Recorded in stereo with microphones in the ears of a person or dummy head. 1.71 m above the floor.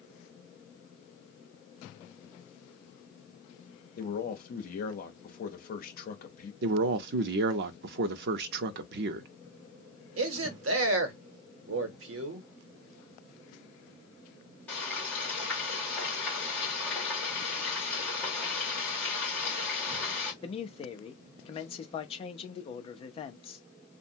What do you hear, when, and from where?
4.0 s a man speaking: 45° left (ahead or behind), 0.8 m
6.6 s a man speaking: 60° right (ahead or behind), 0.5 m
10.2 s a man speaking: 75° right (ahead or behind), 0.8 m
14.7 s frying: 5° left (ahead or behind), 1.9 m
20.4 s a man speaking: 25° left (ahead or behind), 0.5 m